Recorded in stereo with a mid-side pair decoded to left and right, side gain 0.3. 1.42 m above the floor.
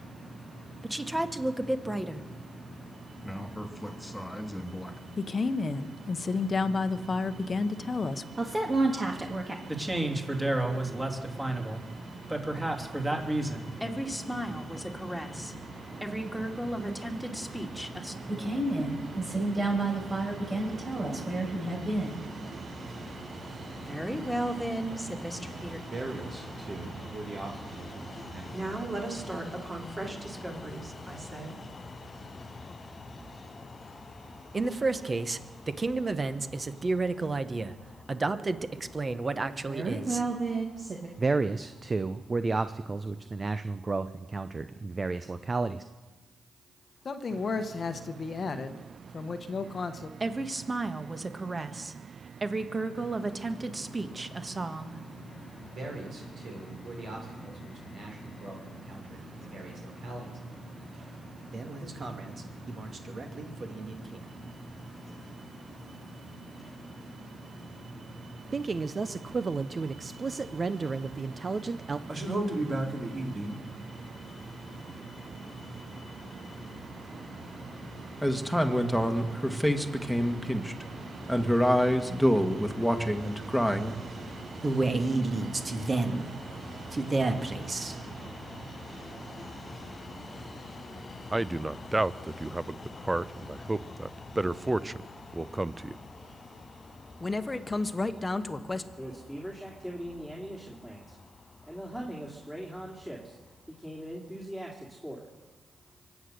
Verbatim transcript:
But she tried to look a bit brighter. Now her flicked sides and black. He came in, and sitting down by the fire began to tell us. I'll set Lawn Taft at work at. The change for Darrow was less definable, but perhaps for that reason. Every smile was a caress. Every gurgle of attempted speech. A... He came in, and sitting down by the fire began to tell us where he had been. Very well then, said Mister Peter. Burials, too, were the opposite. Now let us start upon fresh discoveries, I said. In the first case, the kingdom of ends is a theoretical idea, adopted to explain what actually Very is. Well then, said Mister Various, too, were the obstacles which the national growth encountered in various localities. Something worse has to be added, from which no concept. Every smile was a caress. Every gurgle of attempted speech a song. Various, too, were the obstacles which the national growth encountered in various localities. Then, with his comrades, he marched directly for the Indian king. Thinking is thus equivalent to an explicit rendering of the intelligent elf. I should hope to be back in the evening. As time went on, her face became pinched, and her eyes dull with watching and crying. The way leads to them, to their place. I do not doubt that you have a good heart, and I hope that better fortune will come to you. Whenever it comes right down to a question... There was feverish activity in the ammunition plants, and the hunting of stray Han ships became an enthusiastic sport.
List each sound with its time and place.
0.8 s a woman speaking: 5° right, 1.5 m
3.2 s a man speaking: 20° left, 3 m
5.2 s a woman speaking: 55° left, 0.9 m
8.4 s a woman speaking: 25° right, 1.7 m
9.7 s a man speaking: 10° right, 3 m
13.8 s a woman speaking: 10° left, 2.5 m
18.3 s a woman speaking: 35° right, 7 m
23.8 s a woman speaking: 10° left, 2.5 m
25.9 s a man speaking: 40° right, 2.5 m
28.5 s a woman speaking: 25° right, 3.5 m
34.5 s a man speaking: 30° right, 1.2 m
39.6 s a woman speaking: 45° right, 2 m
41.2 s a man speaking: 25° right, 0.6 m
47.0 s a man speaking: 60° left, 0.9 m
50.2 s a woman speaking: 25° right, 1.5 m
55.7 s a man speaking: 65° right, 5 m
61.5 s a man speaking: 50° right, 2.5 m
68.5 s a man speaking: 35° right, 0.6 m
72.1 s a man speaking: 40° right, 3.5 m
78.2 s a man speaking: 10° left, 1.7 m
84.6 s a man speaking: 30° right, 2 m
91.3 s a man speaking: 10° right, 0.6 m
97.2 s a man speaking: 35° left, 1.1 m
99.0 s a man speaking: straight ahead, 3 m